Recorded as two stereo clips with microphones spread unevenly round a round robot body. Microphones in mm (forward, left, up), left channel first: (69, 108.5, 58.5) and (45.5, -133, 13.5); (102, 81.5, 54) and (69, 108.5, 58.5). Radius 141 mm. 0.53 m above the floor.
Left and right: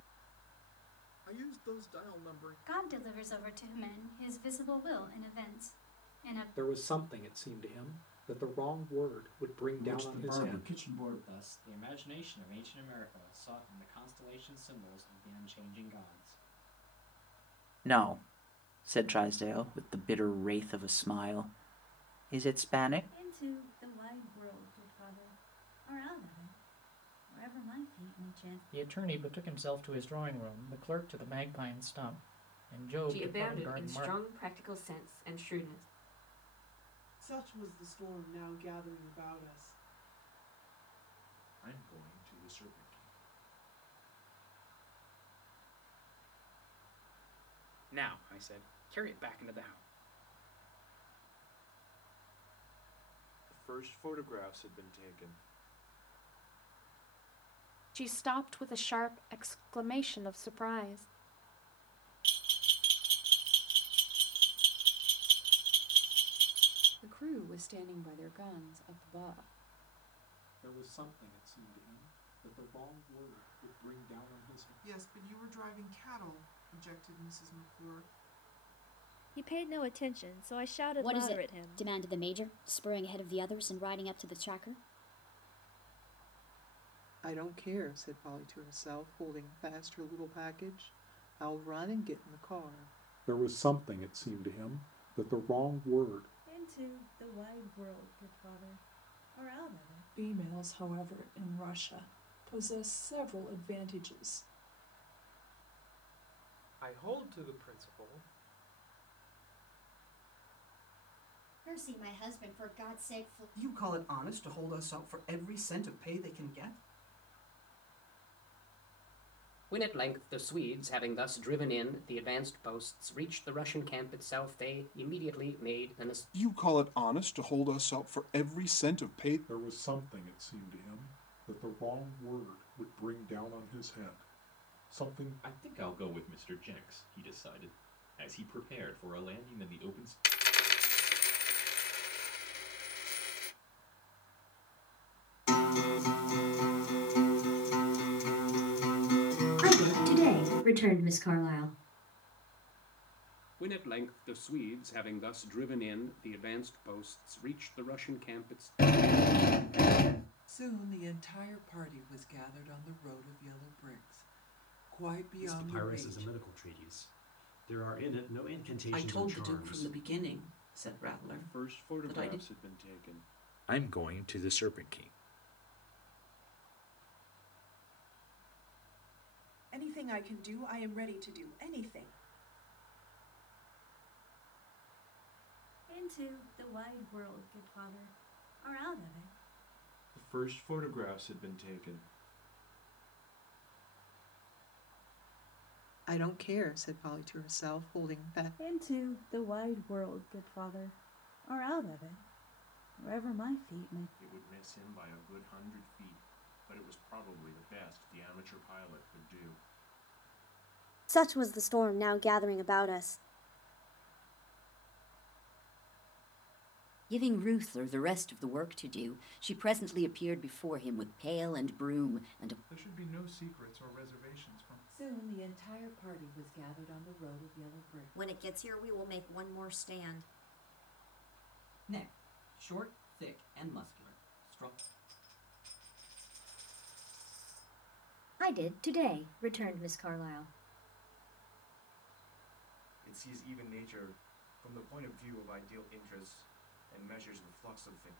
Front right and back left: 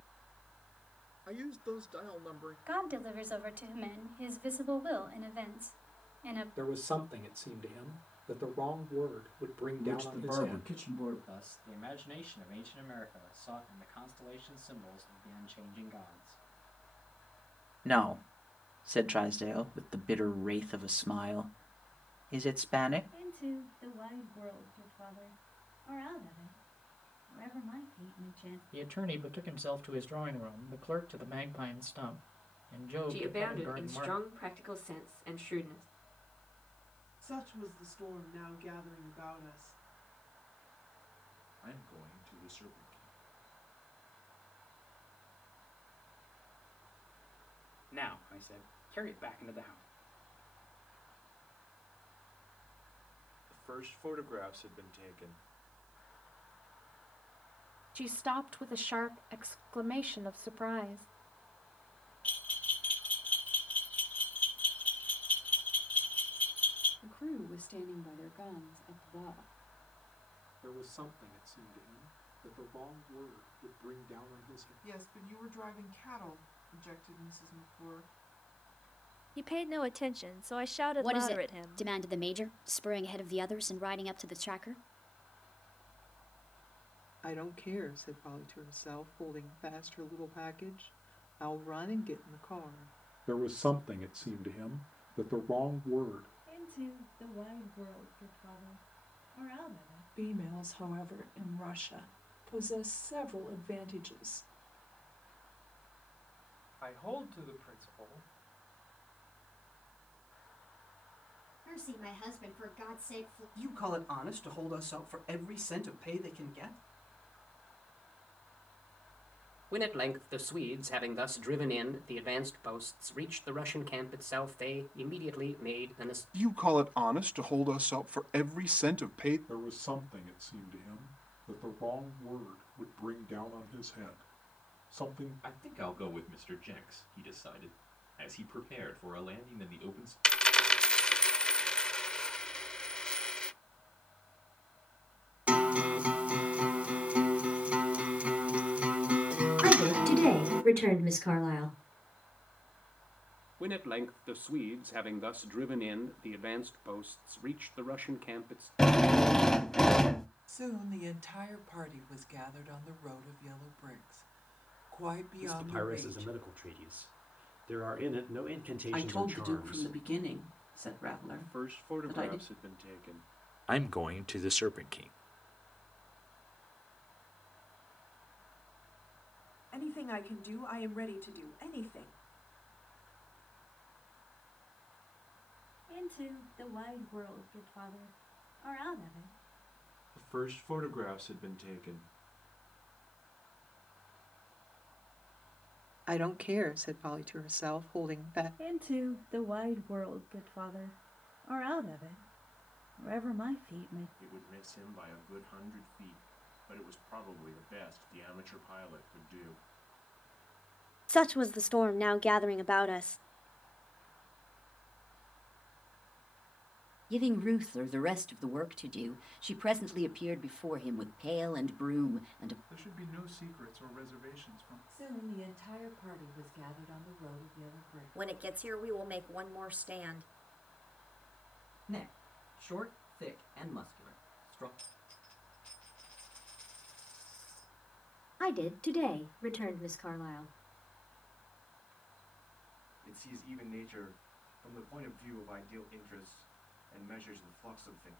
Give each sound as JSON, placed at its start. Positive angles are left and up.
{"t": 1.3, "sound": "a woman speaking", "azimuth_deg": 80, "distance_m": 2.0}
{"t": 2.7, "sound": "a woman speaking", "azimuth_deg": 105, "distance_m": 3.0}
{"t": 6.6, "sound": "a man speaking", "azimuth_deg": 175, "distance_m": 2.5}
{"t": 9.8, "sound": "a man speaking", "azimuth_deg": -165, "distance_m": 6.5}
{"t": 11.3, "sound": "a man speaking", "azimuth_deg": -165, "distance_m": 6.0}
{"t": 17.9, "sound": "a man speaking", "azimuth_deg": -160, "distance_m": 0.9}
{"t": 23.1, "sound": "a woman speaking", "azimuth_deg": -150, "distance_m": 7.5}
{"t": 28.7, "sound": "a man speaking", "azimuth_deg": -175, "distance_m": 2.5}
{"t": 33.1, "sound": "a woman speaking", "azimuth_deg": -175, "distance_m": 4.5}
{"t": 37.2, "sound": "a woman speaking", "azimuth_deg": -160, "distance_m": 9.0}
{"t": 41.6, "sound": "a man speaking", "azimuth_deg": 175, "distance_m": 6.0}
{"t": 47.9, "sound": "a man speaking", "azimuth_deg": -90, "distance_m": 1.9}
{"t": 53.5, "sound": "a man speaking", "azimuth_deg": 170, "distance_m": 2.0}
{"t": 58.0, "sound": "a woman speaking", "azimuth_deg": -175, "distance_m": 0.9}
{"t": 62.2, "sound": "a bell", "azimuth_deg": -120, "distance_m": 1.9}
{"t": 67.0, "sound": "a woman speaking", "azimuth_deg": -90, "distance_m": 1.9}
{"t": 70.6, "sound": "a man speaking", "azimuth_deg": 165, "distance_m": 5.5}
{"t": 74.8, "sound": "a woman speaking", "azimuth_deg": -135, "distance_m": 4.0}
{"t": 79.4, "sound": "a woman speaking", "azimuth_deg": 50, "distance_m": 0.7}
{"t": 81.0, "sound": "a woman speaking", "azimuth_deg": 20, "distance_m": 0.8}
{"t": 87.2, "sound": "a woman speaking", "azimuth_deg": -50, "distance_m": 1.2}
{"t": 93.3, "sound": "a man speaking", "azimuth_deg": -155, "distance_m": 0.8}
{"t": 96.5, "sound": "a woman speaking", "azimuth_deg": -140, "distance_m": 6.5}
{"t": 100.2, "sound": "a woman speaking", "azimuth_deg": -165, "distance_m": 3.0}
{"t": 106.8, "sound": "a man speaking", "azimuth_deg": -135, "distance_m": 3.0}
{"t": 111.7, "sound": "a woman speaking", "azimuth_deg": -165, "distance_m": 9.5}
{"t": 113.5, "sound": "a man speaking", "azimuth_deg": -175, "distance_m": 5.0}
{"t": 119.7, "sound": "a man speaking", "azimuth_deg": 160, "distance_m": 2.5}
{"t": 126.3, "sound": "a man speaking", "azimuth_deg": 145, "distance_m": 0.8}
{"t": 129.5, "sound": "a man speaking", "azimuth_deg": -170, "distance_m": 4.5}
{"t": 135.4, "sound": "a man speaking", "azimuth_deg": -175, "distance_m": 7.5}
{"t": 140.2, "sound": "a dropped coin", "azimuth_deg": 35, "distance_m": 0.7}
{"t": 145.5, "sound": "a guitar", "azimuth_deg": 90, "distance_m": 2.0}
{"t": 149.6, "sound": "a woman speaking", "azimuth_deg": -175, "distance_m": 9.5}
{"t": 153.6, "sound": "a man speaking", "azimuth_deg": 125, "distance_m": 1.1}
{"t": 158.8, "sound": "a drill", "azimuth_deg": 35, "distance_m": 1.1}
{"t": 160.5, "sound": "a woman speaking", "azimuth_deg": 145, "distance_m": 3.5}
{"t": 165.4, "sound": "a man speaking", "azimuth_deg": 95, "distance_m": 2.5}
{"t": 168.9, "sound": "a woman speaking", "azimuth_deg": -155, "distance_m": 5.0}
{"t": 171.4, "sound": "a man speaking", "azimuth_deg": 140, "distance_m": 1.4}
{"t": 173.7, "sound": "a man speaking", "azimuth_deg": 55, "distance_m": 0.9}
{"t": 179.7, "sound": "a woman speaking", "azimuth_deg": -50, "distance_m": 2.0}
{"t": 185.9, "sound": "a woman speaking", "azimuth_deg": -140, "distance_m": 5.0}
{"t": 190.2, "sound": "a man speaking", "azimuth_deg": -170, "distance_m": 7.0}
{"t": 196.1, "sound": "a woman speaking", "azimuth_deg": 90, "distance_m": 1.1}
{"t": 198.6, "sound": "a woman speaking", "azimuth_deg": 165, "distance_m": 0.9}
{"t": 204.2, "sound": "a man speaking", "azimuth_deg": 175, "distance_m": 6.5}
{"t": 211.1, "sound": "a woman speaking", "azimuth_deg": 0, "distance_m": 0.8}
{"t": 217.1, "sound": "a woman speaking", "azimuth_deg": -160, "distance_m": 1.0}
{"t": 222.7, "sound": "a man speaking", "azimuth_deg": 175, "distance_m": 5.5}
{"t": 224.9, "sound": "a woman speaking", "azimuth_deg": 175, "distance_m": 3.0}
{"t": 228.2, "sound": "a woman speaking", "azimuth_deg": 95, "distance_m": 3.0}
{"t": 231.9, "sound": "a man speaking", "azimuth_deg": -160, "distance_m": 6.0}
{"t": 234.8, "sound": "a dropped coin", "azimuth_deg": -155, "distance_m": 10.0}
{"t": 238.4, "sound": "a woman speaking", "azimuth_deg": -95, "distance_m": 1.6}
{"t": 243.0, "sound": "a man speaking", "azimuth_deg": -150, "distance_m": 5.0}